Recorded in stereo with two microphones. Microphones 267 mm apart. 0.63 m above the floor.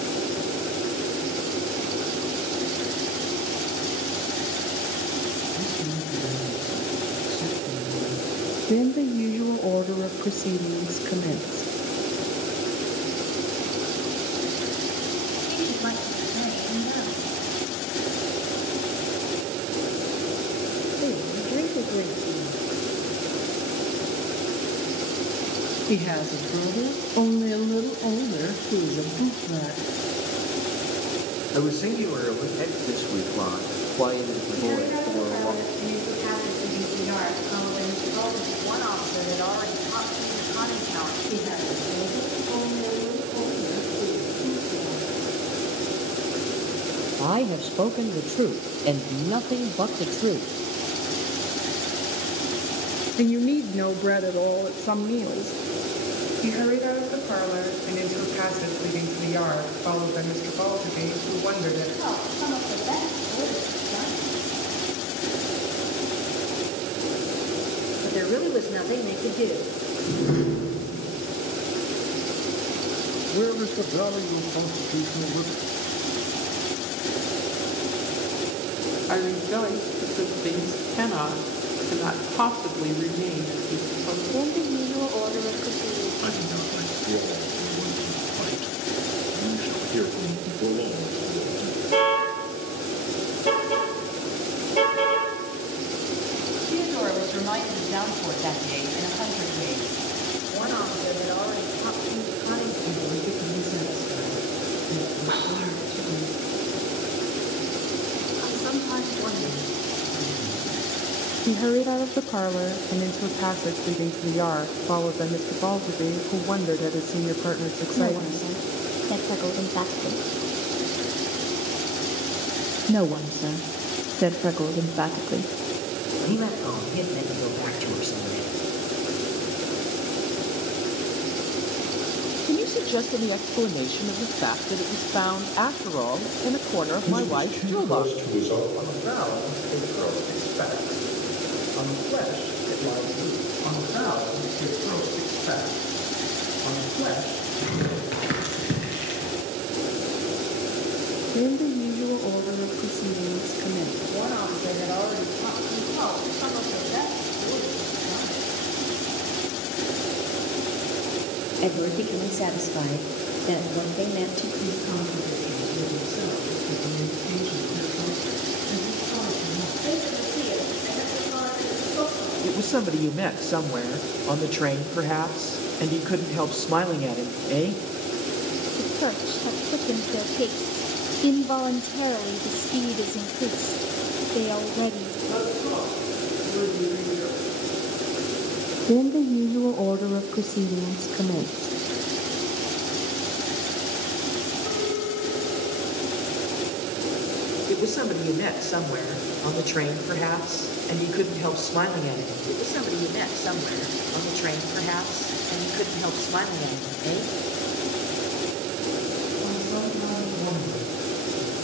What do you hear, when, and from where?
5.6 s a man speaking: 40° left (ahead or behind), 7 m
8.7 s a woman speaking: 30° left (ahead or behind), 0.8 m
15.5 s a woman speaking: 55° left (ahead or behind), 3.5 m
21.0 s a woman speaking: 25° left (ahead or behind), 0.8 m
25.9 s a woman speaking: 35° left (ahead or behind), 1.1 m
31.5 s a man speaking: 55° left (ahead or behind), 2.0 m
32.9 s a man speaking: 10° left (ahead or behind), 1.1 m
34.5 s a woman speaking: 25° left (ahead or behind), 9 m
38.6 s a woman speaking: 65° left (ahead or behind), 3 m
41.3 s a woman speaking: 25° left (ahead or behind), 8.5 m
47.2 s a man speaking: 20° right (ahead or behind), 0.5 m
53.2 s a woman speaking: 35° left (ahead or behind), 0.6 m
56.4 s a woman speaking: 50° left (ahead or behind), 2.5 m
62.0 s a woman speaking: 15° left (ahead or behind), 5 m
68.0 s a woman speaking: 55° left (ahead or behind), 2.0 m
70.1 s a door slam: 50° left (ahead or behind), 1.6 m
73.3 s a man speaking: 45° left (ahead or behind), 0.9 m
79.1 s a woman speaking: centre (ahead or behind), 1.6 m
84.3 s a woman speaking: 5° right (ahead or behind), 1.4 m
86.2 s a man speaking: 45° right (ahead or behind), 1.5 m
91.9 s a car horn: 25° left (ahead or behind), 6 m
96.7 s a woman speaking: centre (ahead or behind), 4.5 m
100.5 s a woman speaking: 55° left (ahead or behind), 3.5 m
102.8 s a woman speaking: 40° left (ahead or behind), 6.5 m
105.3 s whispering: 40° right (ahead or behind), 0.7 m
108.4 s a man speaking: 55° left (ahead or behind), 2.5 m
111.5 s a woman speaking: 15° left (ahead or behind), 0.5 m
118.0 s a woman speaking: 15° left (ahead or behind), 0.9 m
122.9 s a woman speaking: 5° right (ahead or behind), 0.7 m
126.2 s a man speaking: 70° left (ahead or behind), 2.5 m
132.5 s a woman speaking: 15° left (ahead or behind), 0.5 m
137.1 s a man speaking: 25° left (ahead or behind), 4 m
138.7 s a man speaking: 55° left (ahead or behind), 2.5 m
143.6 s a man speaking: 40° left (ahead or behind), 6 m
147.6 s tearing paper: 40° left (ahead or behind), 5 m
151.3 s a woman speaking: 35° left (ahead or behind), 1.0 m
154.1 s a woman speaking: 20° left (ahead or behind), 3 m
155.9 s a woman speaking: 55° left (ahead or behind), 3.5 m
161.6 s a woman speaking: 25° left (ahead or behind), 1.2 m
164.6 s a woman speaking: 40° left (ahead or behind), 8.5 m
169.8 s a woman speaking: 25° left (ahead or behind), 8 m
172.4 s a man speaking: 5° left (ahead or behind), 0.9 m
178.8 s a woman speaking: 20° left (ahead or behind), 0.6 m
185.3 s a woman speaking: 25° left (ahead or behind), 6.5 m
188.9 s a woman speaking: 15° left (ahead or behind), 0.7 m
194.7 s a phone ringing: 70° left (ahead or behind), 3 m
197.7 s a man speaking: 40° left (ahead or behind), 1.9 m
202.5 s a man speaking: 40° left (ahead or behind), 1.3 m
209.4 s a man speaking: 35° left (ahead or behind), 6 m